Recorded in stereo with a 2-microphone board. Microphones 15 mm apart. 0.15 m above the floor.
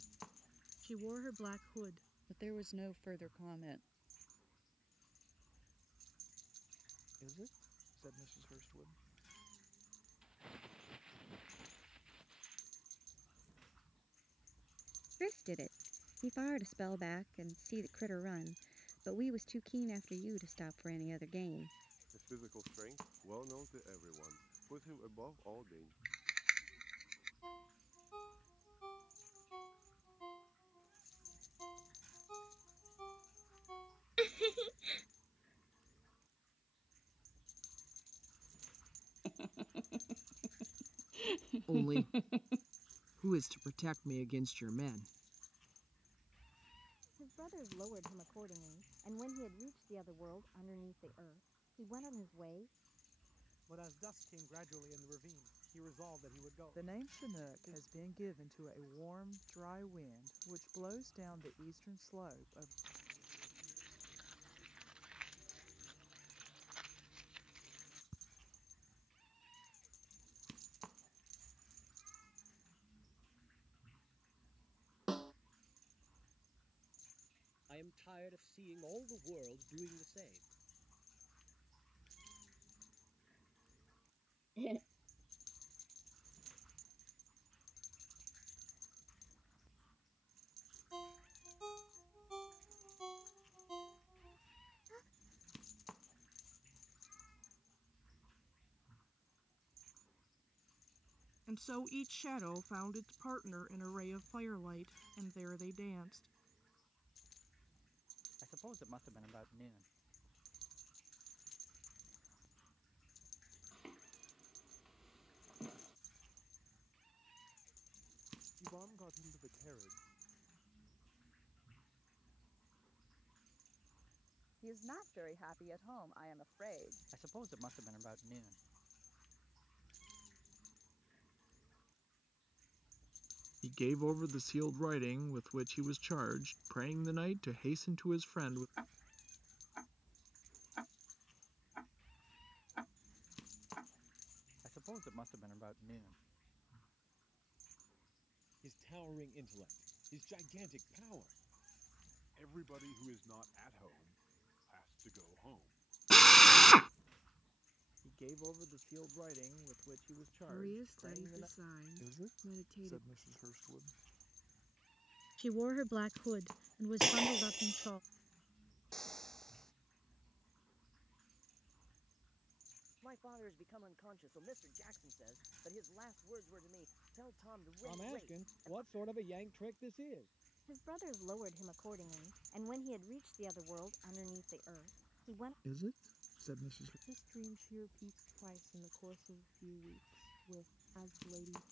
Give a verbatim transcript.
She wore her black hood, but there was no further comment. Is it? Said Missus Hurstwood. Chris did it. He fired a spell back and see the critter run, but we was too keen after you to stop for any other game. His physical strength, well known to everyone, put him above all game. Only, who is to protect me against your men? His brothers lowered him accordingly, and when he had reached the other world underneath the earth, he went on his way. But as dusk came gradually in the ravine, he resolved that he would go. The name Chinook has been given to a warm, dry wind which blows down the eastern slope of... I am tired of seeing all the world doing the same. And so each shadow found its partner in a ray of firelight, and there they danced. I suppose it must have been about noon. Yvonne got into the carriage. He is not very happy at home, I am afraid. I suppose it must have been about noon. He gave over the sealed writing with which he was charged, praying the knight to hasten to his friend with... I suppose it must have been about noon. His towering intellect, his gigantic power. Everybody who is not at home has to go home. He gave over the sealed writing with which he was charged. Maria studied the, the signs, is it? Meditated. Said Missus Hurstwood. She wore her black hood and was bundled up in shawl. My father has become unconscious, so Mister Jackson says that his last words were to me, tell Tom to ring I'm asking what sort of a yank trick this is. His brothers lowered him accordingly, and when he had reached the other world underneath the earth, he went... Is it? Said Missus This dream she repeats twice in the course of a few weeks, with, as the lady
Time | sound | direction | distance
0.8 | a woman speaking | 40° right (ahead or behind) | ?
2.3 | a woman speaking | 45° right (ahead or behind) | ?
7.2 | a man speaking | 10° right (ahead or behind) | ?
10.2 | crumpling | 55° right (ahead or behind) | ?
15.2 | a woman speaking | 40° left (ahead or behind) | ?
22.1 | a man speaking | 75° right (ahead or behind) | ?
26.1 | a rattle | 50° right (ahead or behind) | ?
27.4 | a ringtone | 85° left | ?
34.2 | a giggle | 60° right (ahead or behind) | ?
39.2 | laughter | 70° left (ahead or behind) | ?
41.7 | a woman speaking | 15° right (ahead or behind) | ?
47.2 | a woman speaking | 5° left (ahead or behind) | ?
53.7 | a man speaking | 45° right (ahead or behind) | ?
56.8 | a woman speaking | 20° left (ahead or behind) | ?
62.8 | keys jangling | 80° right | ?
68.1 | ticking | 25° left (ahead or behind) | ?
75.1 | a snare drum | 25° right (ahead or behind) | ?
77.7 | a man speaking | 40° right (ahead or behind) | ?
84.6 | laughter | 20° right (ahead or behind) | ?
90.9 | a ringtone | 35° right (ahead or behind) | ?
94.9 | a gasp | 30° left (ahead or behind) | ?
101.5 | a woman speaking | 20° left (ahead or behind) | ?
108.4 | a man speaking | 5° right (ahead or behind) | ?
113.7 | footsteps | 15° right (ahead or behind) | ?
118.6 | a man speaking | 55° right (ahead or behind) | ?
124.6 | a woman speaking | 10° left (ahead or behind) | ?
127.1 | a man speaking | 35° right (ahead or behind) | ?
133.6 | a man speaking | 5° right (ahead or behind) | ?
138.8 | ticking | centre (ahead or behind) | ?
144.6 | a man speaking | 20° left (ahead or behind) | ?
148.6 | a man speaking | 15° right (ahead or behind) | ?
152.4 | a man speaking | 10° right (ahead or behind) | ?
156.1 | a drill | 25° left (ahead or behind) | ?
158.0 | a man speaking | 75° left (ahead or behind) | ?
160.5 | a woman speaking | 20° right (ahead or behind) | ?
162.0 | a man speaking | 20° right (ahead or behind) | ?
165.4 | a woman speaking | 50° left (ahead or behind) | ?
167.0 | breaking glass | 30° right (ahead or behind) | ?
168.9 | frying | 35° left (ahead or behind) | ?
173.0 | a man speaking | 20° right (ahead or behind) | ?
177.8 | a man speaking | 70° left (ahead or behind) | ?
180.7 | a woman speaking | 60° right (ahead or behind) | ?
185.6 | a man speaking | 40° left (ahead or behind) | ?
187.1 | a woman speaking | 55° right (ahead or behind) | ?